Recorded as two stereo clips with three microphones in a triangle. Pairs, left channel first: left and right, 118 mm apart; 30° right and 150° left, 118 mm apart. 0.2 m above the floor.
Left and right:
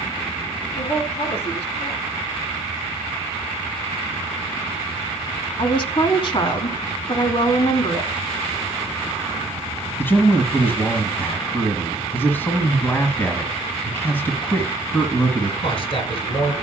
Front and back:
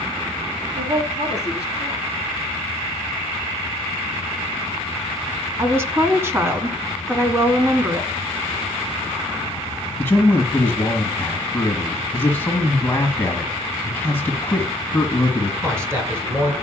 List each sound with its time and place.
0.8 s a woman speaking: 120° left, 6.5 m
5.6 s a woman speaking: 90° left, 1.4 m
10.0 s a man speaking: 30° left, 1.6 m
15.6 s a man speaking: 90° left, 2.5 m